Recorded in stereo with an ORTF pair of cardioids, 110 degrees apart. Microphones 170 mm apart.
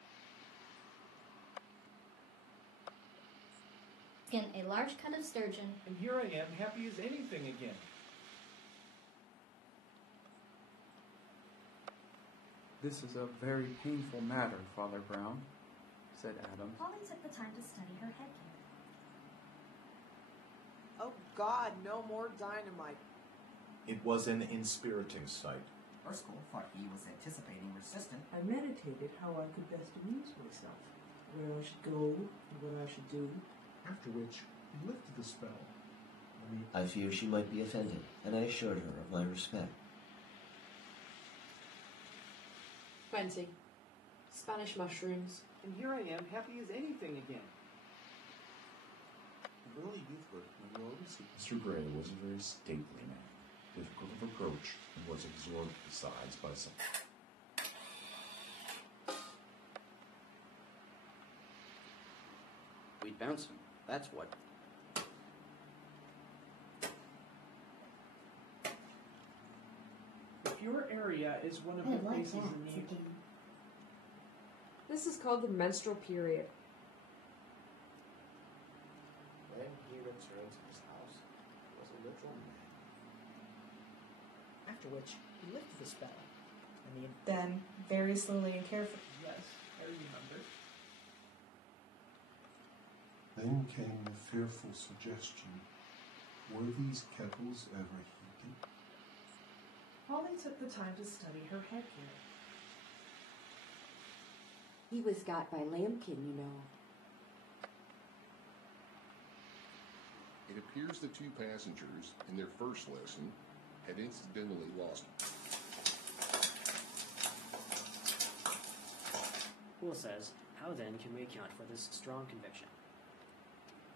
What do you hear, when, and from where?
4.3 s a woman speaking: 35° right, 1.0 m; by 5.8 s 75° right, 1.2 m
5.9 s a man speaking: 45° right, 1.0 m
12.8 s a man speaking: 20° left, 0.7 m
16.8 s a woman speaking: 15° left, 1.2 m
21.0 s a woman speaking: 5° left, 0.7 m
23.9 s a man speaking: 30° right, 0.9 m
26.0 s a man speaking: 10° left, 1.2 m
28.3 s a woman speaking: 65° right, 1.6 m
33.8 s a man speaking: 20° left, 1.1 m
36.7 s a man speaking: 30° left, 0.8 m
43.1 s a woman speaking: 5° left, 0.9 m
45.6 s a man speaking: 10° right, 0.8 m
49.6 s a man speaking: 20° right, 0.8 m
51.3 s a man speaking: 50° right, 1.1 m
56.8 s a camera shutter: 50° right, 1.2 m
59.1 s a snare drum: 5° right, 0.9 m
63.0 s a man speaking: 5° left, 0.7 m
65.0 s hammering: 60° right, 1.3 m
70.4 s a woman speaking: 60° right, 0.9 m
71.8 s a woman speaking: 65° right, 1.3 m
74.9 s a woman speaking: 30° left, 0.6 m
79.5 s a man speaking: 65° right, 1.1 m
84.7 s a man speaking: 30° left, 0.7 m
87.3 s a woman speaking: 30° right, 1.0 m
89.1 s a man speaking: 60° right, 1.3 m
93.4 s a man speaking: 30° right, 1.0 m
100.1 s a woman speaking: 65° right, 1.5 m
104.9 s a woman speaking: 5° left, 0.7 m
110.5 s a man speaking: 65° right, 0.6 m
115.2 s frying: 65° right, 1.4 m
119.8 s a man speaking: 5° right, 0.6 m